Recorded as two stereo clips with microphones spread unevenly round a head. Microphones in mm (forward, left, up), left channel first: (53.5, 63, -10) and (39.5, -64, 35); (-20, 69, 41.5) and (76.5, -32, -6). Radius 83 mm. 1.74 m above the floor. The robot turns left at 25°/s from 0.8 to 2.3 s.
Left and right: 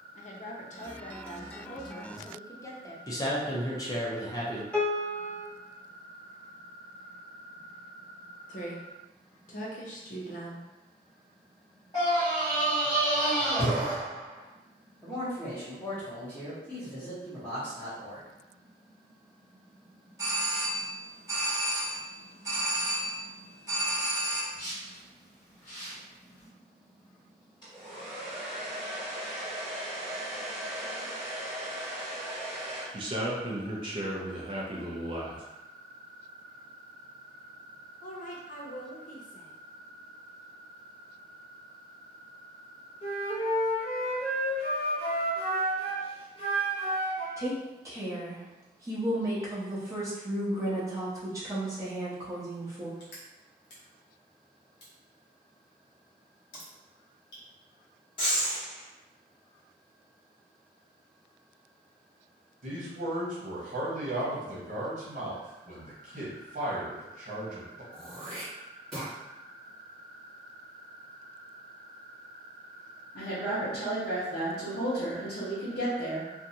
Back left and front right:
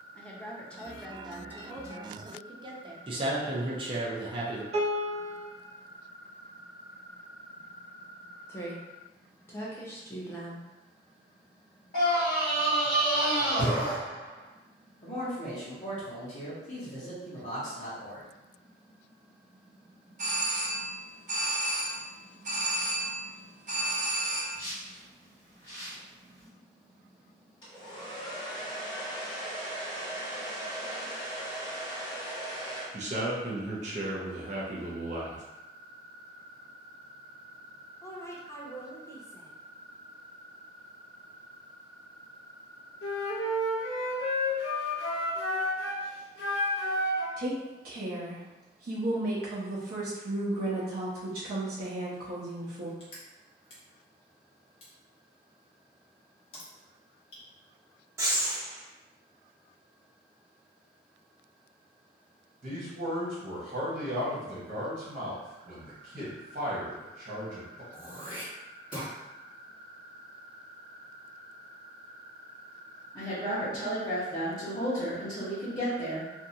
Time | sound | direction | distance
0.1 | a woman speaking | 50° left | 0.6 m
3.1 | a man speaking | 10° left | 0.5 m
4.7 | a piano | 5° left | 0.9 m
8.5 | a woman speaking | 110° left | 0.6 m
11.9 | a scream | 155° left | 1.0 m
15.0 | a man speaking | 170° left | 0.9 m
20.2 | a doorbell | 25° right | 1.0 m
24.5 | a whoosh | 95° left | 1.4 m
27.6 | a hair dryer | 165° left | 1.9 m
32.9 | a man speaking | 105° right | 0.5 m
38.0 | a woman speaking | 65° left | 0.7 m
43.0 | a flute | 135° left | 0.6 m
47.4 | a woman speaking | 30° right | 0.7 m
53.0 | crushing | 110° left | 0.9 m
58.2 | breathing | 45° left | 1.0 m
62.6 | a man speaking | 95° right | 1.4 m
67.9 | throat clearing | 150° right | 1.6 m
73.2 | a woman speaking | 90° left | 0.8 m